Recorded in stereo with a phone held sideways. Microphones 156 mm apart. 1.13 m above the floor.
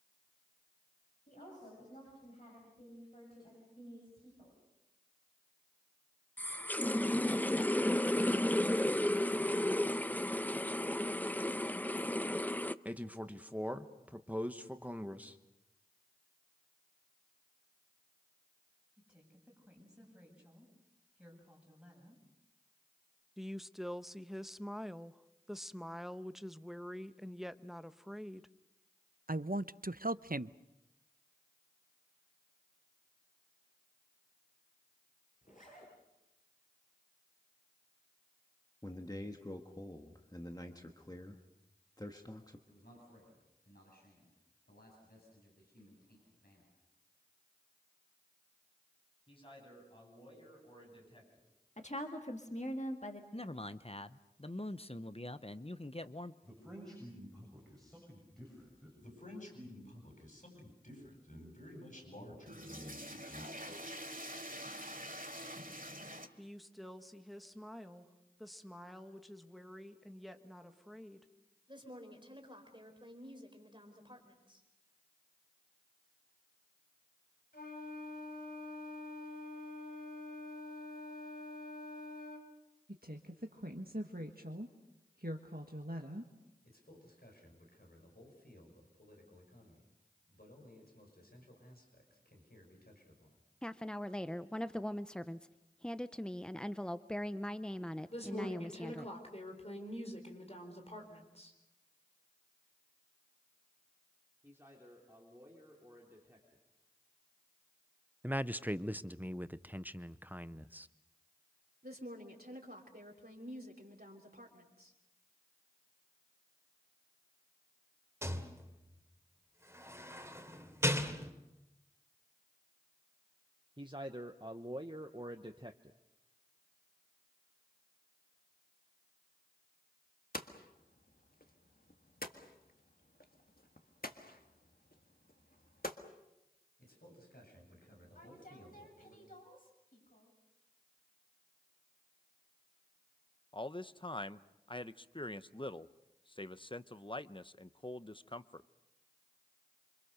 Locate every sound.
1.3 s a woman speaking: 55° left (ahead or behind), 8 m; by 4.6 s 30° left (ahead or behind), 7.5 m
6.4 s a running tap: 10° left (ahead or behind), 0.5 m
12.8 s a man speaking: 10° right (ahead or behind), 1.1 m
19.0 s a woman speaking: 5° right (ahead or behind), 8 m
23.4 s a woman speaking: centre (ahead or behind), 0.7 m
29.3 s a man speaking: 65° right (ahead or behind), 0.6 m
35.4 s a zipper: 55° left (ahead or behind), 9.5 m
38.8 s a man speaking: 25° left (ahead or behind), 1.4 m
42.7 s a man speaking: 85° left, 7 m
49.3 s a man speaking: 35° left (ahead or behind), 9 m
51.8 s a woman speaking: 45° left (ahead or behind), 1.7 m
53.3 s a man speaking: 40° left (ahead or behind), 0.9 m
56.4 s a man speaking: centre (ahead or behind), 7.5 m
59.0 s a man speaking: 60° left (ahead or behind), 9.5 m
62.5 s a toilet flushing: 60° right (ahead or behind), 1.7 m
66.4 s a woman speaking: centre (ahead or behind), 1.7 m
71.7 s a woman speaking: 30° right (ahead or behind), 4 m
77.5 s a flute: 85° left, 4.5 m
82.9 s a woman speaking: 70° right (ahead or behind), 1.6 m
86.6 s a man speaking: 80° left, 6 m
93.6 s a woman speaking: 5° left (ahead or behind), 0.6 m
98.1 s a woman speaking: 40° left (ahead or behind), 5 m
104.4 s a man speaking: 15° right (ahead or behind), 3.5 m
108.2 s a man speaking: 10° right (ahead or behind), 0.6 m
111.8 s a woman speaking: 75° right (ahead or behind), 3 m
118.2 s a rattle: 15° right (ahead or behind), 2 m
123.8 s a man speaking: 30° right (ahead or behind), 0.8 m
130.3 s hammering: 70° left (ahead or behind), 1.7 m
136.8 s a man speaking: 75° left (ahead or behind), 8 m
138.2 s a woman speaking: 60° left (ahead or behind), 7.5 m
143.5 s a man speaking: 30° left (ahead or behind), 0.7 m